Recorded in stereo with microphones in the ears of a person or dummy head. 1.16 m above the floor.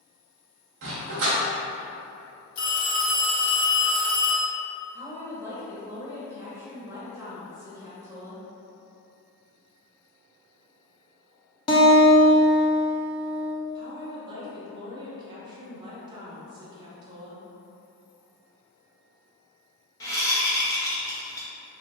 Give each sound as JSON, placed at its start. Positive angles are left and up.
{"t": 0.8, "sound": "a dog barking", "side_deg": -45, "distance_m": 0.9}
{"t": 2.5, "sound": "a phone ringing", "side_deg": 50, "distance_m": 1.3}
{"t": 4.9, "sound": "a woman speaking", "side_deg": -20, "distance_m": 1.0}
{"t": 11.7, "sound": "a guitar", "side_deg": 30, "distance_m": 0.7}
{"t": 13.8, "sound": "a woman speaking", "side_deg": -20, "distance_m": 1.1}
{"t": 20.0, "sound": "a whoosh", "side_deg": 25, "distance_m": 1.2}